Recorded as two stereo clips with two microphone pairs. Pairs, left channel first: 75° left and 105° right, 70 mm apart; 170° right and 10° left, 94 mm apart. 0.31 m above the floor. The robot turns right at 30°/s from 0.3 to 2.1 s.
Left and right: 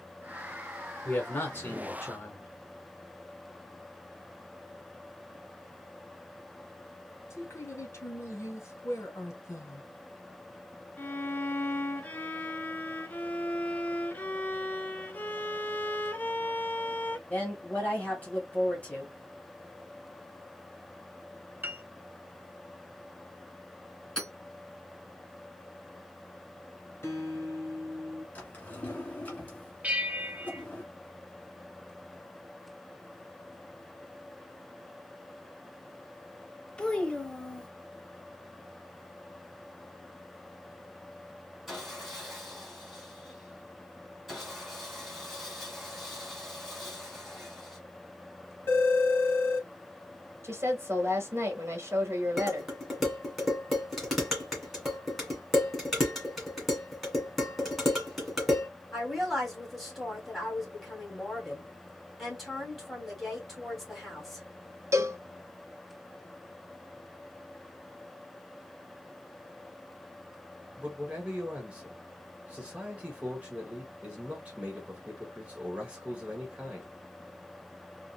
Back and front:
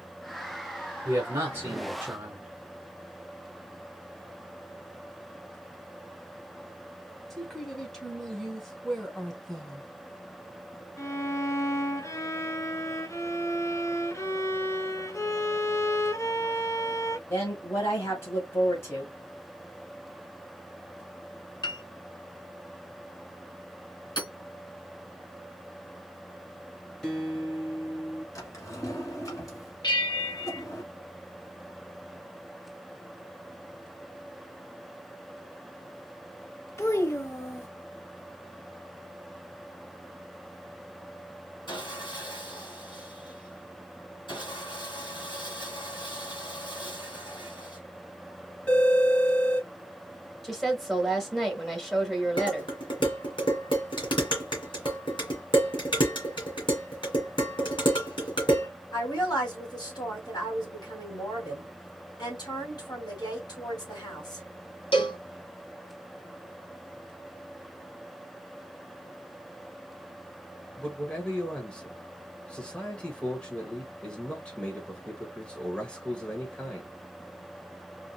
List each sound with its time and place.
1.1 s a man speaking: 35° left, 1.0 m; by 2.5 s 65° left, 1.0 m
7.3 s a woman speaking: 105° left, 1.9 m
11.0 s a violin: 135° left, 0.6 m
17.3 s a woman speaking: 135° left, 1.7 m
21.6 s a piano: 160° right, 0.6 m
24.2 s hammering: 155° left, 3 m
27.0 s a guitar: 105° left, 1.6 m
28.4 s a drawer: 140° left, 1.3 m
29.8 s a bell: 175° right, 0.8 m
36.8 s a child speaking: 145° left, 0.8 m
41.7 s sawing: 160° left, 3 m
48.7 s a phone ringing: 115° left, 1.4 m
50.4 s a woman speaking: 85° right, 1.4 m
52.4 s dishes clattering: 165° left, 2 m
58.9 s a woman speaking: 165° left, 2.5 m
64.9 s a cowbell: 150° right, 1.0 m
70.8 s a man speaking: 125° right, 1.0 m